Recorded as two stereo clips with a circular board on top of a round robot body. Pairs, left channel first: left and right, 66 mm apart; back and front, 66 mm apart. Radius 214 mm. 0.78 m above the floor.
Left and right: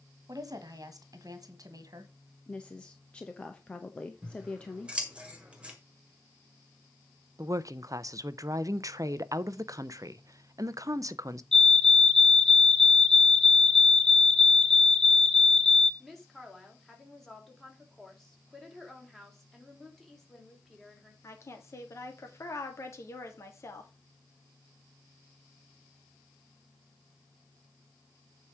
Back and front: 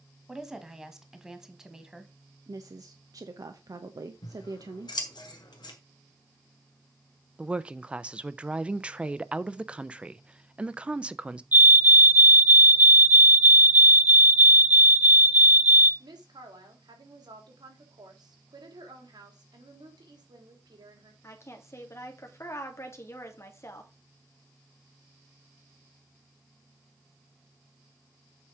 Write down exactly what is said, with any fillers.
What is it? I asked, advancing to meet her. Missus Chitakov, probably, said the attorney. The working classes were driving trade out of the country, and the consequence... Miss Carlyle, having resolved upon her course, quitted her own house and removed to East Lynne with Peter and her... I can't say, but I prefer our bread to yours myself.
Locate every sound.
0.3 s a woman speaking: 80° right, 1.8 m
2.5 s a woman speaking: 15° left, 1.1 m
4.2 s scissors: 165° right, 1.6 m
7.4 s a woman speaking: 70° right, 0.8 m
11.5 s a fire alarm: 20° left, 1.6 m
16.0 s a woman speaking: straight ahead, 3 m
21.2 s a woman speaking: 130° left, 2.5 m